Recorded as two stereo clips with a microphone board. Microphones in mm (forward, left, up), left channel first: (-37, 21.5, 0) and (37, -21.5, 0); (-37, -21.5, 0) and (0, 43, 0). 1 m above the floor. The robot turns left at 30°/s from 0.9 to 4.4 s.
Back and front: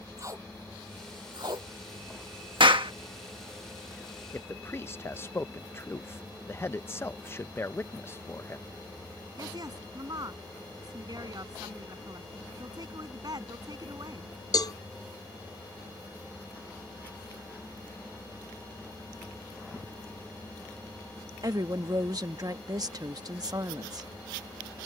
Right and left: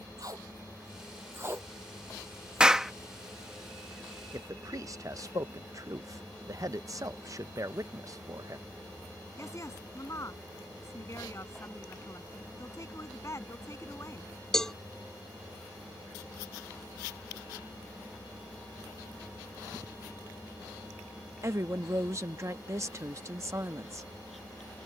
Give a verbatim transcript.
If the priest has spoken truth, the head itself should bear witness for him. Yes, yes, Mama. Singaryov suddenly recollected. They'll take away the bed. They'll take it away. Everyone rose and drank this toast in silence.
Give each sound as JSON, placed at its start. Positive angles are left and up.
{"t": 0.2, "sound": "tape being pulled", "azimuth_deg": 20}
{"t": 2.6, "sound": "a clap", "azimuth_deg": -20}
{"t": 4.3, "sound": "a man speaking", "azimuth_deg": 95}
{"t": 9.4, "sound": "a woman speaking", "azimuth_deg": -70}
{"t": 14.5, "sound": "a cowbell", "azimuth_deg": 160}
{"t": 21.4, "sound": "a woman speaking", "azimuth_deg": 10}